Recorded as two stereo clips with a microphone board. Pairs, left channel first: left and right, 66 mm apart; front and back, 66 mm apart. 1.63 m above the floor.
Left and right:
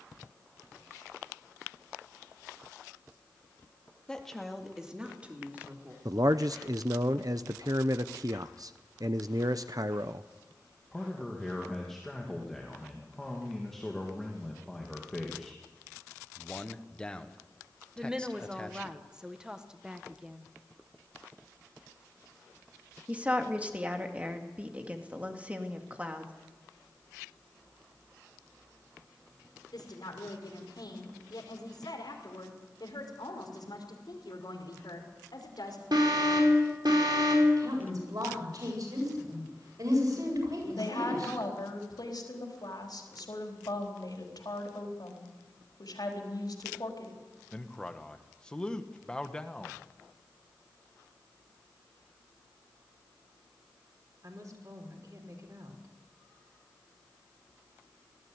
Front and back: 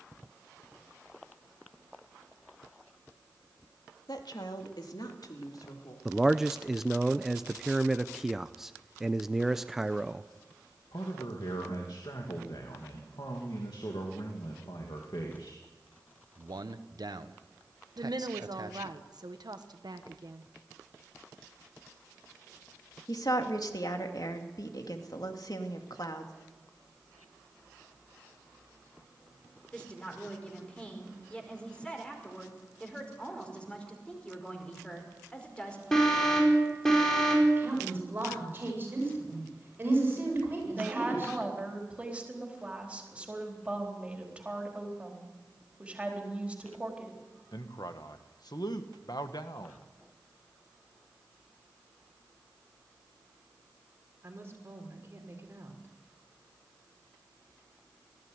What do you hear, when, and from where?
4.1 s a woman speaking: 10° left, 2 m; by 6.0 s 30° right, 3.5 m
6.0 s a man speaking: 95° right, 0.6 m
10.9 s a man speaking: 5° left, 2.5 m
16.4 s a man speaking: 165° left, 1.2 m
18.0 s a woman speaking: 170° right, 1.5 m
23.1 s a woman speaking: 20° right, 2 m
29.7 s a woman speaking: 75° left, 5 m
35.9 s an alarm: 85° right, 5 m
37.6 s a woman speaking: 120° right, 8 m
40.8 s a woman speaking: 105° left, 4 m
47.5 s a man speaking: 10° left, 1.4 m
54.2 s a woman speaking: 125° right, 4 m